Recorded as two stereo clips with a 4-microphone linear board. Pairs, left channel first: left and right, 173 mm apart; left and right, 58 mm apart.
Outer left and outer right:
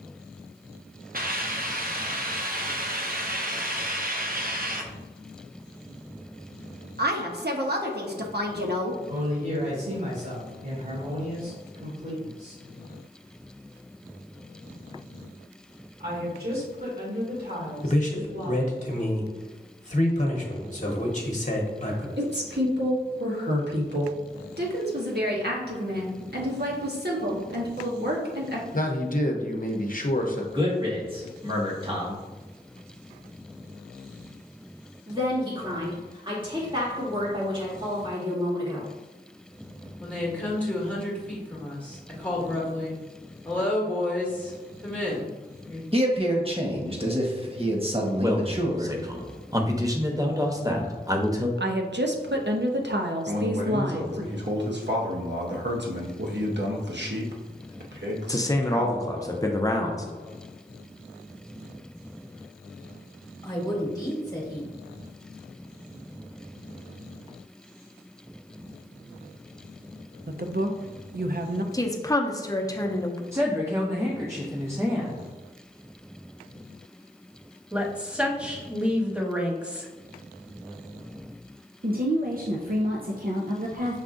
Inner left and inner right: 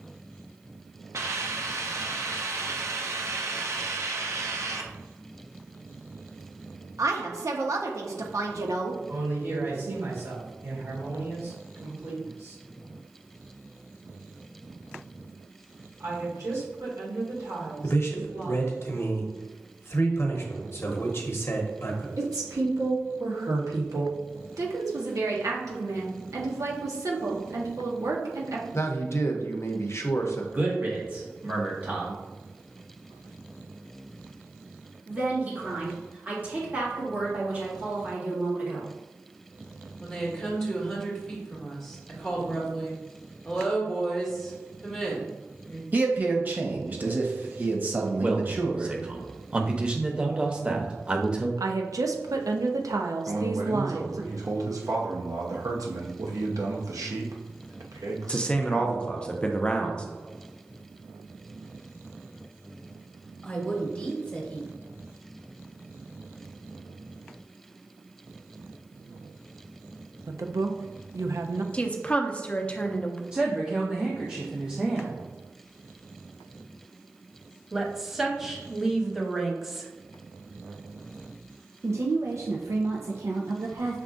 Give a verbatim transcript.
I have several other things to find, you know. Only here I see myself in harmonious completeness. I have just put under the tiles. The bishop read to me three punishments, of which he said, its people were her people. Dickens was a very active man, and his life was simple and full of work and effort. That he did, you may be sure, so. Good riddance, murmured Tom. Then he cried, I take back the word by which I qualified you a moment ago. When they had come to a hundred feet from us, I called roughly, hello, boys, come in. He appeared changed, as if he had suddenly well, matured. Said Tom. On petition that thou dost that, I will tell. I have just put under the tiles when these the lines. Over, he told his father-in-law, the herdsman, what he had done with the sheep. Okay. It's the same in all the clubs. I've been around. I would indeed, said he. But the book you have not. He has promised to return in a week. Cedric held the handkerchief in his hand. Let such leave the ranks. Continuation of Fremont's account of the path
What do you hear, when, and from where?
1.1 s a hiss: 55° right (ahead or behind), 0.6 m
7.0 s a woman speaking: 65° right (ahead or behind), 0.8 m
9.1 s a man speaking: 80° right, 2 m
16.0 s a woman speaking: 65° right (ahead or behind), 2 m
17.8 s a man speaking: 45° left (ahead or behind), 0.9 m
22.2 s a woman speaking: 80° right, 1.4 m
24.6 s a woman speaking: 70° right (ahead or behind), 1.1 m
28.7 s a man speaking: 50° left (ahead or behind), 0.7 m
30.5 s a man speaking: 30° right (ahead or behind), 1.6 m
35.1 s a woman speaking: 30° right (ahead or behind), 2 m
40.0 s a woman speaking: 5° left (ahead or behind), 1.7 m
45.9 s a man speaking: 30° right (ahead or behind), 1.0 m
48.2 s a man speaking: 20° right (ahead or behind), 0.8 m
51.6 s a woman speaking: 85° right, 0.6 m
53.3 s a man speaking: 85° right, 0.8 m
58.3 s a man speaking: 20° left (ahead or behind), 0.5 m
63.4 s a woman speaking: 20° left (ahead or behind), 1.6 m
70.3 s a woman speaking: 60° right (ahead or behind), 0.5 m
71.7 s a woman speaking: 20° left (ahead or behind), 0.6 m
73.3 s a woman speaking: 15° right (ahead or behind), 0.7 m
77.7 s a woman speaking: 5° right (ahead or behind), 0.9 m
81.8 s a woman speaking: 55° right (ahead or behind), 0.5 m